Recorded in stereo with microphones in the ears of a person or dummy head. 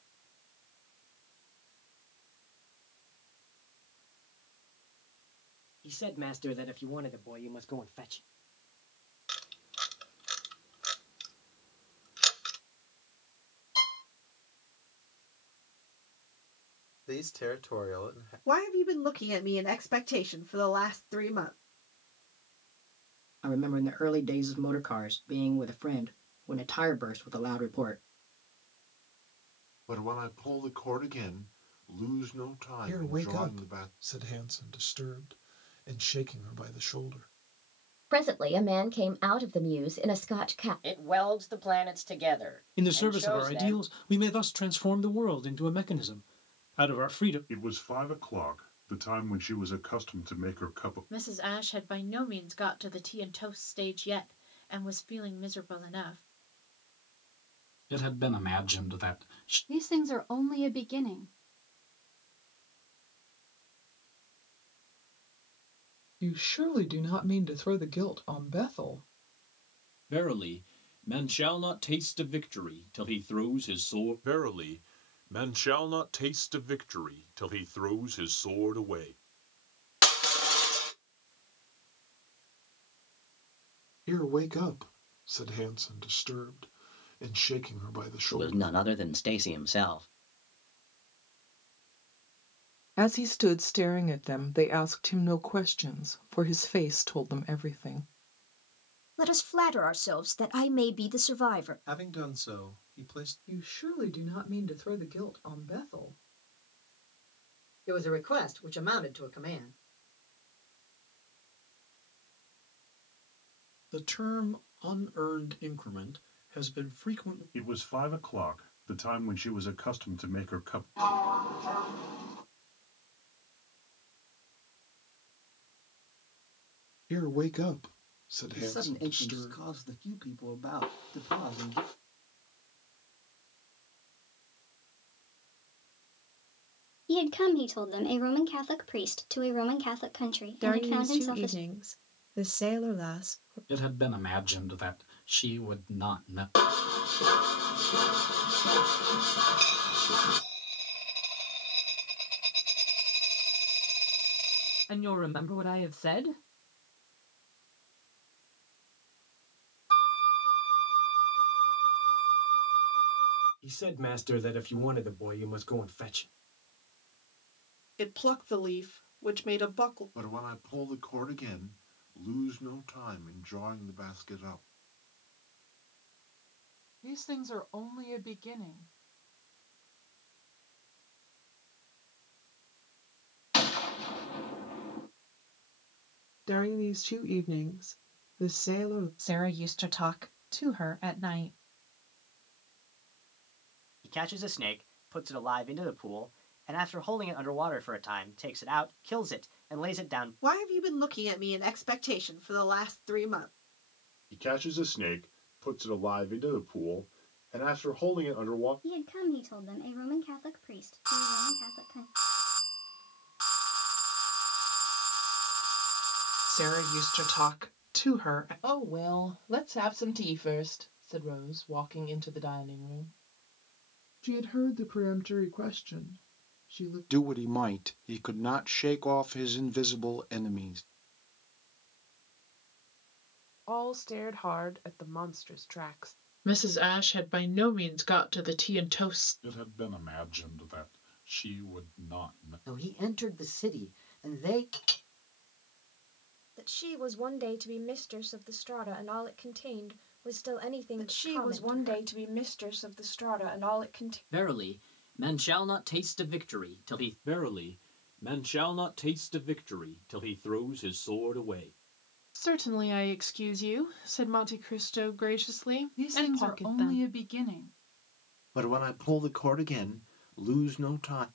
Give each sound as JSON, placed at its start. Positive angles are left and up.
{"t": 5.8, "sound": "a man speaking", "side_deg": 75, "distance_m": 1.5}
{"t": 9.3, "sound": "a camera shutter", "side_deg": 10, "distance_m": 0.6}
{"t": 13.8, "sound": "a violin", "side_deg": 30, "distance_m": 1.2}
{"t": 17.1, "sound": "a man speaking", "side_deg": 40, "distance_m": 1.3}
{"t": 18.5, "sound": "a woman speaking", "side_deg": 50, "distance_m": 0.8}
{"t": 23.4, "sound": "a man speaking", "side_deg": 5, "distance_m": 1.0}
{"t": 29.9, "sound": "a man speaking", "side_deg": 30, "distance_m": 1.2}
{"t": 32.9, "sound": "a man speaking", "side_deg": -55, "distance_m": 0.8}
{"t": 38.1, "sound": "a woman speaking", "side_deg": -5, "distance_m": 0.7}
{"t": 40.8, "sound": "a man speaking", "side_deg": -5, "distance_m": 0.8}
{"t": 42.8, "sound": "a man speaking", "side_deg": 30, "distance_m": 0.5}
{"t": 47.5, "sound": "a man speaking", "side_deg": 50, "distance_m": 1.0}
{"t": 51.1, "sound": "a woman speaking", "side_deg": 55, "distance_m": 1.1}
{"t": 57.9, "sound": "a man speaking", "side_deg": 45, "distance_m": 1.5}
{"t": 59.7, "sound": "a woman speaking", "side_deg": 15, "distance_m": 0.7}
{"t": 66.2, "sound": "a woman speaking", "side_deg": 35, "distance_m": 1.2}
{"t": 70.1, "sound": "a man speaking", "side_deg": 50, "distance_m": 0.6}
{"t": 74.2, "sound": "a man speaking", "side_deg": -85, "distance_m": 0.6}
{"t": 80.0, "sound": "crushing", "side_deg": 60, "distance_m": 1.1}
{"t": 84.1, "sound": "a man speaking", "side_deg": 20, "distance_m": 1.3}
{"t": 88.3, "sound": "a man speaking", "side_deg": 45, "distance_m": 0.7}
{"t": 93.0, "sound": "a woman speaking", "side_deg": 20, "distance_m": 0.6}
{"t": 99.2, "sound": "a woman speaking", "side_deg": 75, "distance_m": 0.6}
{"t": 101.9, "sound": "a man speaking", "side_deg": 85, "distance_m": 1.5}
{"t": 103.5, "sound": "a woman speaking", "side_deg": 80, "distance_m": 1.5}
{"t": 107.9, "sound": "a man speaking", "side_deg": 50, "distance_m": 1.3}
{"t": 113.9, "sound": "a man speaking", "side_deg": 70, "distance_m": 1.3}
{"t": 117.5, "sound": "a man speaking", "side_deg": 65, "distance_m": 0.9}
{"t": 121.0, "sound": "a sliding door", "side_deg": 20, "distance_m": 1.2}
{"t": 127.1, "sound": "a man speaking", "side_deg": 45, "distance_m": 0.6}
{"t": 128.6, "sound": "a man speaking", "side_deg": 70, "distance_m": 1.2}
{"t": 130.8, "sound": "a gunshot", "side_deg": 35, "distance_m": 1.0}
{"t": 137.1, "sound": "a woman speaking", "side_deg": 40, "distance_m": 1.0}
{"t": 140.6, "sound": "a woman speaking", "side_deg": 0, "distance_m": 0.7}
{"t": 143.7, "sound": "a man speaking", "side_deg": 60, "distance_m": 1.4}
{"t": 146.6, "sound": "dishes clattering", "side_deg": 55, "distance_m": 0.6}
{"t": 149.6, "sound": "a dropped coin", "side_deg": 20, "distance_m": 1.4}
{"t": 154.9, "sound": "a woman speaking", "side_deg": 80, "distance_m": 0.6}
{"t": 159.9, "sound": "a flute", "side_deg": 30, "distance_m": 0.6}
{"t": 163.6, "sound": "a man speaking", "side_deg": 75, "distance_m": 1.5}
{"t": 168.0, "sound": "a woman speaking", "side_deg": 55, "distance_m": 1.0}
{"t": 170.2, "sound": "a man speaking", "side_deg": 60, "distance_m": 1.1}
{"t": 177.0, "sound": "a woman speaking", "side_deg": 15, "distance_m": 0.7}
{"t": 183.5, "sound": "a gunshot", "side_deg": 40, "distance_m": 0.9}
{"t": 186.5, "sound": "a woman speaking", "side_deg": 20, "distance_m": 0.6}
{"t": 189.2, "sound": "a woman speaking", "side_deg": -5, "distance_m": 0.8}
{"t": 194.0, "sound": "a man speaking", "side_deg": -10, "distance_m": 0.7}
{"t": 200.4, "sound": "a woman speaking", "side_deg": 85, "distance_m": 1.0}
{"t": 204.3, "sound": "a man speaking", "side_deg": 25, "distance_m": 1.0}
{"t": 208.8, "sound": "a woman speaking", "side_deg": 45, "distance_m": 0.7}
{"t": 211.1, "sound": "a doorbell", "side_deg": 65, "distance_m": 1.9}
{"t": 216.5, "sound": "a woman speaking", "side_deg": 80, "distance_m": 1.3}
{"t": 218.6, "sound": "a woman speaking", "side_deg": 60, "distance_m": 1.2}
{"t": 224.2, "sound": "a woman speaking", "side_deg": 75, "distance_m": 0.9}
{"t": 227.1, "sound": "a man speaking", "side_deg": 15, "distance_m": 0.5}
{"t": 233.7, "sound": "a woman speaking", "side_deg": 10, "distance_m": 0.7}
{"t": 236.4, "sound": "a woman speaking", "side_deg": 60, "distance_m": 0.8}
{"t": 239.4, "sound": "a man speaking", "side_deg": 70, "distance_m": 1.3}
{"t": 242.7, "sound": "a man speaking", "side_deg": 20, "distance_m": 1.2}
{"t": 244.7, "sound": "a clink", "side_deg": 65, "distance_m": 1.3}
{"t": 246.6, "sound": "a woman speaking", "side_deg": -5, "distance_m": 0.7}
{"t": 251.0, "sound": "a woman speaking", "side_deg": 70, "distance_m": 1.5}
{"t": 254.3, "sound": "a man speaking", "side_deg": 75, "distance_m": 0.9}
{"t": 257.2, "sound": "a man speaking", "side_deg": 30, "distance_m": 0.6}
{"t": 262.4, "sound": "a woman speaking", "side_deg": 50, "distance_m": 0.6}
{"t": 266.0, "sound": "a woman speaking", "side_deg": 60, "distance_m": 0.9}
{"t": 268.6, "sound": "a man speaking", "side_deg": 40, "distance_m": 0.6}